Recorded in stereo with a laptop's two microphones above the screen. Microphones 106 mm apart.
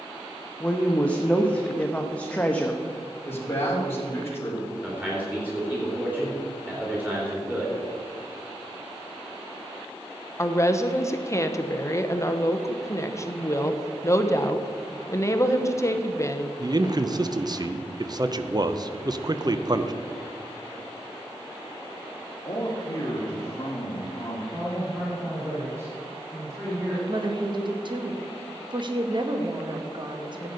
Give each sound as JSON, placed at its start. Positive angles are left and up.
{"t": 0.6, "sound": "a woman speaking", "side_deg": 10, "distance_m": 0.9}
{"t": 3.2, "sound": "a man speaking", "side_deg": 20, "distance_m": 3.0}
{"t": 4.8, "sound": "a man speaking", "side_deg": -15, "distance_m": 3.5}
{"t": 10.4, "sound": "a woman speaking", "side_deg": 25, "distance_m": 0.8}
{"t": 16.6, "sound": "a man speaking", "side_deg": -40, "distance_m": 0.5}
{"t": 22.4, "sound": "a man speaking", "side_deg": 35, "distance_m": 2.0}
{"t": 24.5, "sound": "a man speaking", "side_deg": -25, "distance_m": 3.0}
{"t": 27.1, "sound": "a woman speaking", "side_deg": -45, "distance_m": 1.0}